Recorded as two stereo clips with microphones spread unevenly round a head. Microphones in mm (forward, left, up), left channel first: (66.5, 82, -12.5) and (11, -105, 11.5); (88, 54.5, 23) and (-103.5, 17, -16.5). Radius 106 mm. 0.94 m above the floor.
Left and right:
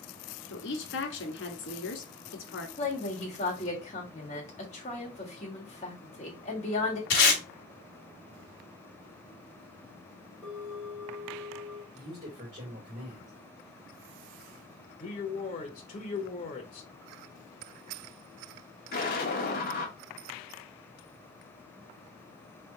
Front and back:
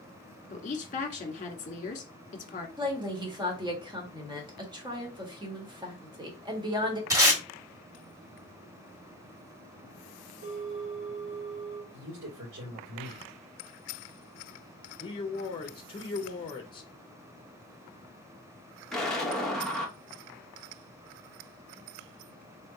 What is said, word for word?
So each faction had its leaders, its part. Plainly, he thought the accompaniment a triumph of human faculty, and beyond it. He used it for general command. To your wards, to your wards.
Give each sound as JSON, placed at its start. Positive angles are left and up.
{"t": 0.5, "sound": "a woman speaking", "azimuth_deg": 60, "distance_m": 1.3}
{"t": 2.8, "sound": "a woman speaking", "azimuth_deg": 130, "distance_m": 1.7}
{"t": 7.1, "sound": "tape being pulled", "azimuth_deg": 120, "distance_m": 1.6}
{"t": 10.4, "sound": "a bell", "azimuth_deg": 165, "distance_m": 1.6}
{"t": 11.9, "sound": "a man speaking", "azimuth_deg": -160, "distance_m": 2.5}
{"t": 15.0, "sound": "a man speaking", "azimuth_deg": 80, "distance_m": 0.9}
{"t": 18.9, "sound": "an explosion", "azimuth_deg": 105, "distance_m": 1.1}